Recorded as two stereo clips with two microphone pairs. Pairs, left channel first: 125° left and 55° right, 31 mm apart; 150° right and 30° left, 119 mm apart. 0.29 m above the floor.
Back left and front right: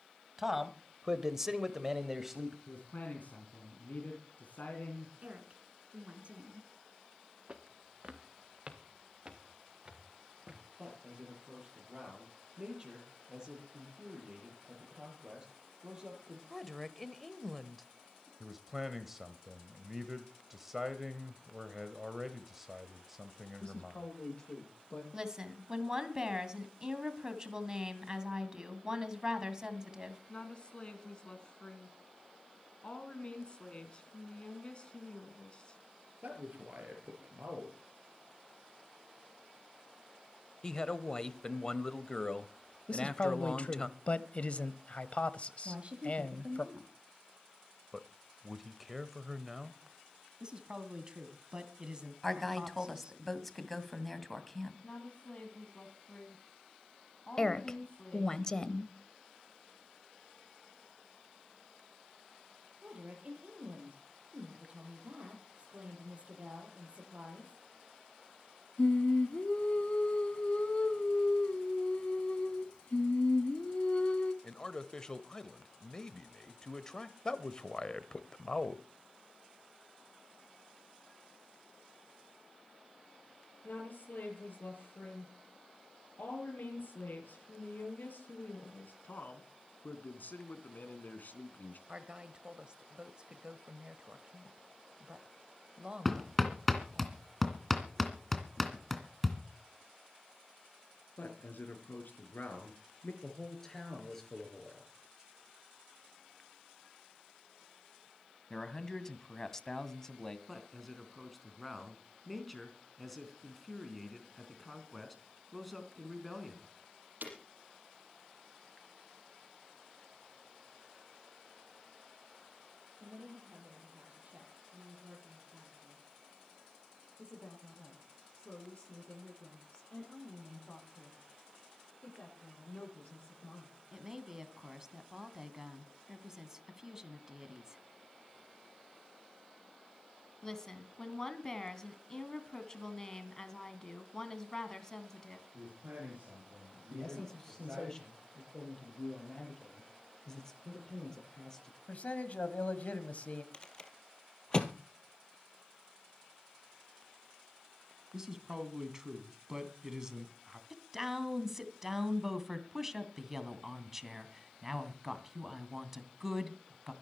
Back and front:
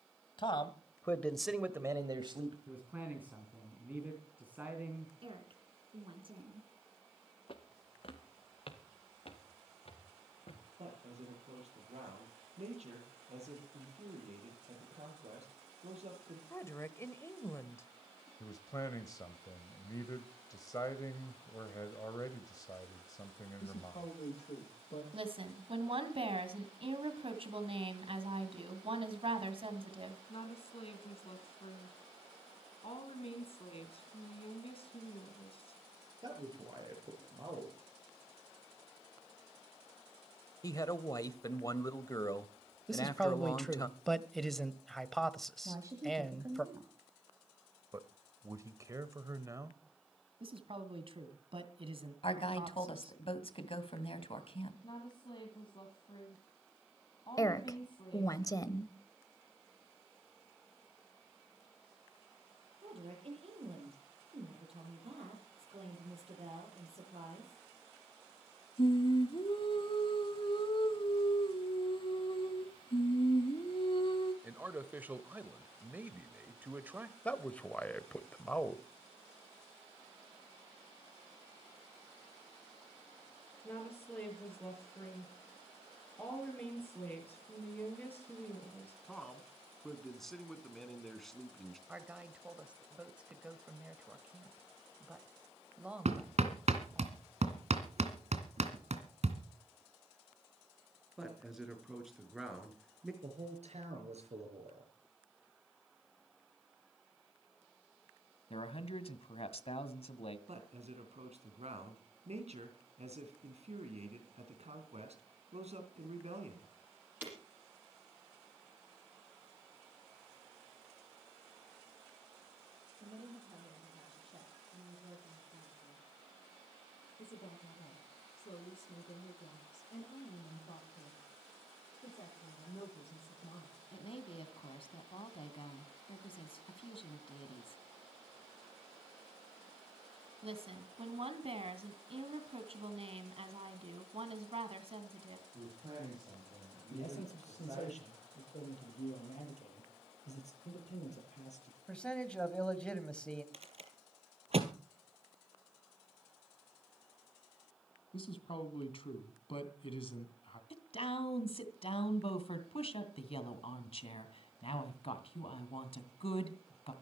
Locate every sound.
0.4 s a man speaking: 130° right, 1.9 m; by 2.6 s 25° left, 1.9 m
2.7 s a man speaking: 105° left, 3 m
5.2 s a woman speaking: 10° right, 3 m
7.5 s footsteps: 110° right, 2 m; by 10.6 s 115° right, 4.5 m
10.8 s a man speaking: 10° left, 8 m
16.5 s a woman speaking: 140° right, 1.0 m
18.4 s a man speaking: 125° right, 1.2 m
23.6 s a man speaking: 175° left, 10 m
25.1 s a woman speaking: 5° left, 2.5 m
30.3 s a woman speaking: straight behind, 3.5 m
36.2 s a man speaking: 20° right, 6 m
40.6 s a man speaking: 175° right, 1.0 m
42.9 s a man speaking: 125° left, 1.1 m
45.6 s a woman speaking: 25° right, 2 m
47.9 s a man speaking: 20° left, 1.2 m
50.4 s a man speaking: straight ahead, 2 m
52.2 s a woman speaking: 150° right, 2 m
54.8 s a woman speaking: 170° left, 2.5 m
57.4 s a woman speaking: 175° right, 1.0 m
62.8 s a woman speaking: 5° right, 7.5 m
68.8 s singing: 170° left, 1.2 m
74.4 s a man speaking: 85° left, 0.9 m
77.2 s a man speaking: 150° left, 1.0 m
83.6 s a woman speaking: 135° left, 7.5 m
89.0 s a man speaking: 125° left, 2.5 m
91.9 s a woman speaking: 45° right, 1.2 m
96.0 s hammering: 40° left, 2 m
101.2 s a man speaking: 115° left, 5 m
103.2 s a man speaking: 50° left, 5.5 m
108.5 s a man speaking: 160° right, 1.8 m
110.5 s a man speaking: 35° left, 3.5 m
117.2 s breaking glass: 45° right, 6.5 m
123.0 s a woman speaking: 10° right, 9 m
127.2 s a woman speaking: 170° left, 9.5 m
133.9 s a woman speaking: 120° right, 2 m
140.4 s a woman speaking: 55° left, 2 m
145.5 s a man speaking: 20° right, 7.5 m
146.9 s a man speaking: 165° right, 7.5 m
151.9 s a man speaking: 130° left, 1.5 m
153.5 s a rattle: 60° left, 1.5 m
158.1 s a man speaking: 120° right, 2.5 m
160.7 s a woman speaking: 130° right, 2 m